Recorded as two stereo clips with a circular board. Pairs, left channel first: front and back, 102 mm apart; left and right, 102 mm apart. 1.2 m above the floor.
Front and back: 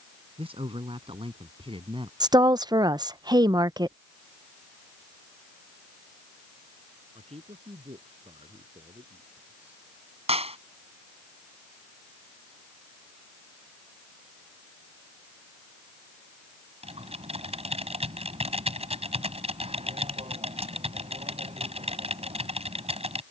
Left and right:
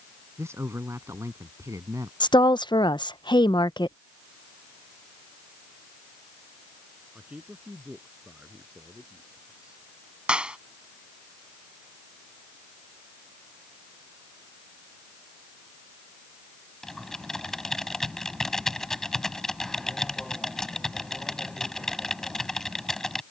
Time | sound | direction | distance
0.4 | a man speaking | 155° right | ?
2.2 | a woman speaking | 130° left | ?
7.2 | a man speaking | 170° right | ?
10.3 | a clap | 170° right | ?
16.8 | typing on a keyboard | 175° left | ?